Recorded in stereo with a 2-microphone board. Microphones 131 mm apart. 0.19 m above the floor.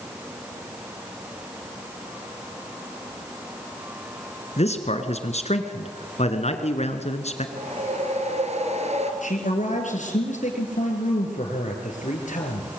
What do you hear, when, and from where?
4.6 s a man speaking: 55° left (ahead or behind), 2 m
7.6 s a whoosh: 60° right (ahead or behind), 2.5 m
9.2 s a man speaking: 70° left (ahead or behind), 4.5 m